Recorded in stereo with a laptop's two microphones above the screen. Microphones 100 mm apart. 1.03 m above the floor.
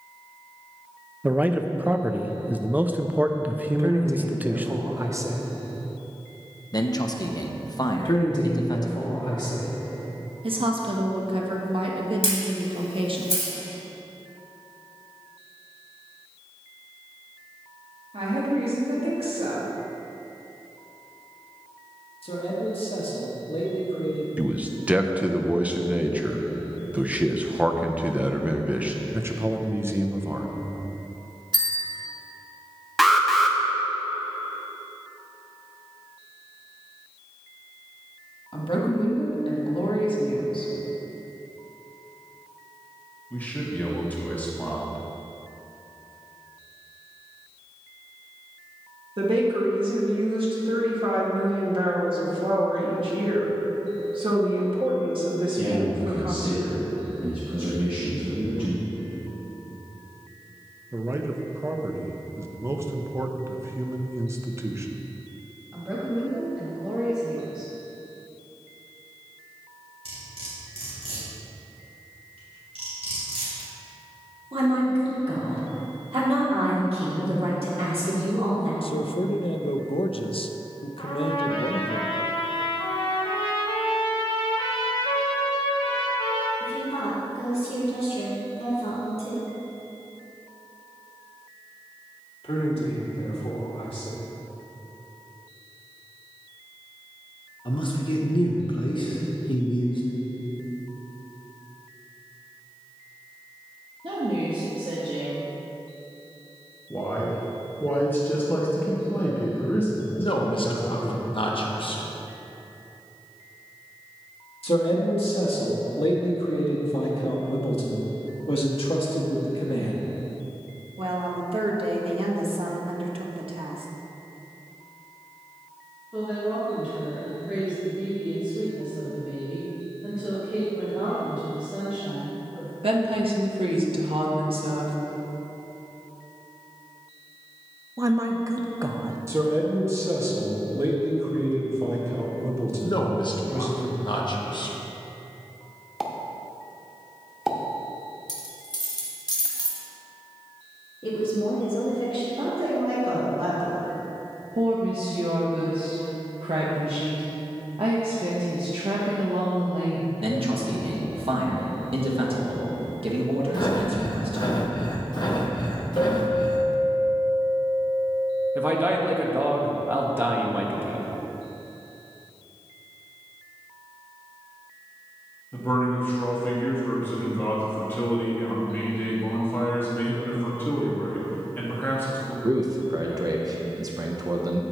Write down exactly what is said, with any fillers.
The right of property is the most important of human institutions. I say. Then speaking, fine. Turning to the defensible, I say. His hospital will cover quite a bit of for patients. I have reason to think so. Sir Edward Cecil lately created... He was deaf to the voice of nature, though she has hearkened to that of ambition. Metropolitan Museum of Art. A broken window and glorious views. We should be able to respond. The bakeries have used thirty-five million barrels of flour each year, so the importance of this being for consider its preservation of the region. The right of property is the most important of human institutions. A broken window and glorious views. Why, my good God, have not I the king the right to ask of you all that? Sir Ferdinando Gorges, who commanded one of them. If your thought goes to your gesture, therefore too. Turning to me, therefore, I say. I must be getting near the place, he mused. No news, said Jane. Why? Why, it's just like to keep playing paper, isn't it? No, Mister Huff, not yours. Sir Edward Cecil, lately created Viscount Whippleton, was entrusted with the command. Well, on the third day, the youngest son undertook the task. Well, they welcomed her and praised the beauty and sweetness of the baby until Kate went out into the sunshine. Then placing the freezer to harden and serve. Why, my good God. Sir Edward Cecil, lately created Viscount Whippleton. No, Mister Whippleton, not yours. It was more his own affection. Nothing like a letter. Poor Monsieur Auguste, cried Brigitte. I expect he's trapping along the lane. Then Chomsky, fine, indefatigable, giving orders to answer the question. If I die like a dog, I'll die in my duty. The burning of straw figures representing gods of fertility on May Day bonfires made it a fertility rite, and perhaps it's... Ruth, cried Drake, and sprang toward them.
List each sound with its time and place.
1.2 s a man speaking: 15° right (ahead or behind), 0.5 m
3.8 s a man speaking: 30° right (ahead or behind), 0.6 m
6.7 s a man speaking: 40° left (ahead or behind), 0.8 m
8.1 s a man speaking: 50° left (ahead or behind), 0.7 m
10.4 s a woman speaking: 60° right (ahead or behind), 1.0 m
12.2 s a camera shutter: 65° left (ahead or behind), 2.5 m
18.1 s a woman speaking: 75° right (ahead or behind), 1.5 m
22.2 s a man speaking: 70° left (ahead or behind), 1.5 m
24.4 s a man speaking: 15° right (ahead or behind), 0.5 m
29.1 s a man speaking: 25° right (ahead or behind), 0.5 m
31.5 s a bell: 50° right (ahead or behind), 1.4 m
33.0 s an alarm: centre (ahead or behind), 0.5 m
38.5 s a woman speaking: 60° left (ahead or behind), 1.3 m
43.3 s a man speaking: 15° left (ahead or behind), 1.0 m
49.2 s a woman speaking: 60° right (ahead or behind), 1.7 m
55.6 s a man speaking: 65° right (ahead or behind), 1.8 m
60.9 s a man speaking: 25° right (ahead or behind), 0.8 m
65.7 s a woman speaking: 20° right (ahead or behind), 1.1 m
70.0 s cutlery clinking: 80° right, 3 m
74.5 s a woman speaking: 80° right, 2.5 m
78.8 s a man speaking: 65° left (ahead or behind), 0.5 m
81.0 s a trumpet: 65° left (ahead or behind), 1.7 m
86.6 s a woman speaking: 80° left, 2.5 m
92.4 s a man speaking: 65° left (ahead or behind), 2.5 m
97.7 s a man speaking: 55° left (ahead or behind), 1.0 m
104.0 s a woman speaking: 60° right (ahead or behind), 1.3 m
106.9 s a man speaking: 20° left (ahead or behind), 1.3 m
110.2 s a man speaking: 60° left (ahead or behind), 0.9 m
114.6 s a man speaking: 75° left (ahead or behind), 1.3 m
121.0 s a woman speaking: 70° right (ahead or behind), 1.2 m
126.1 s a woman speaking: 10° right (ahead or behind), 3 m
132.8 s a woman speaking: 65° right (ahead or behind), 1.2 m
138.0 s a woman speaking: 35° right (ahead or behind), 0.8 m
139.3 s a man speaking: 30° right (ahead or behind), 1.6 m
142.8 s a man speaking: 50° left (ahead or behind), 1.1 m
146.0 s a pop: 5° right (ahead or behind), 0.7 m
148.3 s a dropped coin: 50° left (ahead or behind), 1.3 m
151.0 s a woman speaking: 60° left (ahead or behind), 1.6 m
152.4 s a woman speaking: 65° right (ahead or behind), 2.5 m
154.5 s a woman speaking: 70° right (ahead or behind), 1.1 m
160.2 s a man speaking: 65° right (ahead or behind), 1.5 m
163.5 s breathing: 45° left (ahead or behind), 0.7 m
166.0 s a clink: 75° left (ahead or behind), 2.5 m
168.6 s a man speaking: 20° right (ahead or behind), 1.3 m
175.5 s a man speaking: 20° left (ahead or behind), 1.6 m
182.4 s a man speaking: 40° right (ahead or behind), 0.6 m